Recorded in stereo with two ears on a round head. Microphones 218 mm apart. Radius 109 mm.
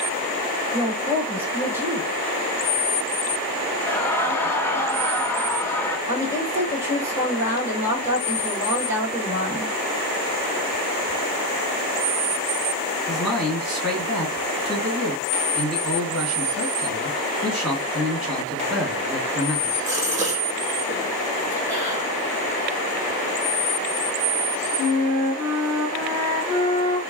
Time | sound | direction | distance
0.7 | a woman speaking | 10° right (ahead or behind) | 2 m
3.8 | laughter | 10° left (ahead or behind) | 1.1 m
6.1 | a woman speaking | 10° right (ahead or behind) | 1.9 m
13.1 | a man speaking | centre (ahead or behind) | 3 m
19.9 | a gasp | 15° right (ahead or behind) | 3 m
24.8 | a flute | 10° right (ahead or behind) | 3.5 m